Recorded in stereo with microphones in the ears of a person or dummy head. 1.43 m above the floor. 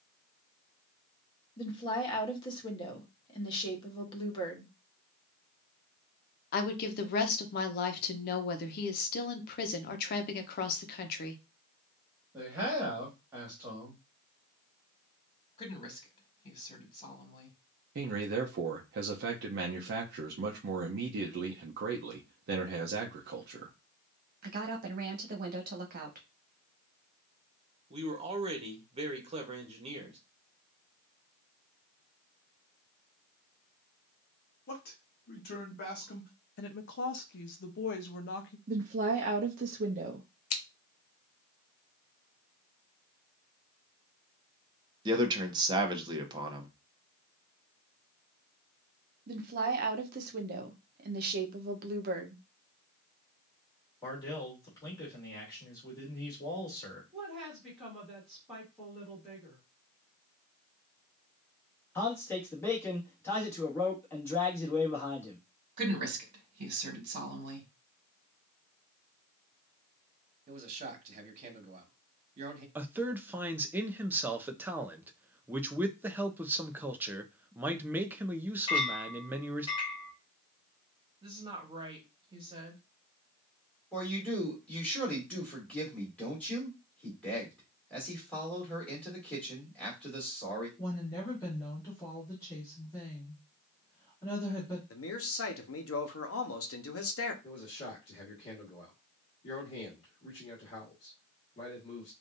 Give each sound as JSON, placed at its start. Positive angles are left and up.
{"t": 1.6, "sound": "a woman speaking", "side_deg": 25, "distance_m": 1.3}
{"t": 6.5, "sound": "a woman speaking", "side_deg": 55, "distance_m": 0.9}
{"t": 12.3, "sound": "a man speaking", "side_deg": -15, "distance_m": 1.9}
{"t": 15.6, "sound": "a woman speaking", "side_deg": 30, "distance_m": 1.7}
{"t": 17.9, "sound": "a man speaking", "side_deg": -55, "distance_m": 0.7}
{"t": 24.4, "sound": "a woman speaking", "side_deg": -50, "distance_m": 1.1}
{"t": 27.9, "sound": "a man speaking", "side_deg": -35, "distance_m": 1.1}
{"t": 34.7, "sound": "a man speaking", "side_deg": 55, "distance_m": 1.0}
{"t": 36.6, "sound": "a woman speaking", "side_deg": 60, "distance_m": 0.8}
{"t": 38.7, "sound": "a woman speaking", "side_deg": -45, "distance_m": 0.6}
{"t": 40.5, "sound": "scissors", "side_deg": 70, "distance_m": 0.8}
{"t": 45.0, "sound": "a man speaking", "side_deg": -25, "distance_m": 0.9}
{"t": 49.3, "sound": "a woman speaking", "side_deg": -55, "distance_m": 0.9}
{"t": 54.0, "sound": "a man speaking", "side_deg": 20, "distance_m": 2.5}
{"t": 57.1, "sound": "a woman speaking", "side_deg": 0, "distance_m": 2.0}
{"t": 62.0, "sound": "a man speaking", "side_deg": 10, "distance_m": 1.9}
{"t": 65.8, "sound": "a woman speaking", "side_deg": -45, "distance_m": 1.7}
{"t": 70.5, "sound": "a man speaking", "side_deg": -45, "distance_m": 1.6}
{"t": 72.8, "sound": "a man speaking", "side_deg": -10, "distance_m": 0.7}
{"t": 78.7, "sound": "a clink", "side_deg": 25, "distance_m": 2.5}
{"t": 81.2, "sound": "a woman speaking", "side_deg": -25, "distance_m": 1.5}
{"t": 83.9, "sound": "a man speaking", "side_deg": 5, "distance_m": 2.5}
{"t": 90.8, "sound": "a woman speaking", "side_deg": 15, "distance_m": 2.5}
{"t": 94.9, "sound": "a man speaking", "side_deg": 65, "distance_m": 1.0}
{"t": 97.4, "sound": "a man speaking", "side_deg": 30, "distance_m": 1.7}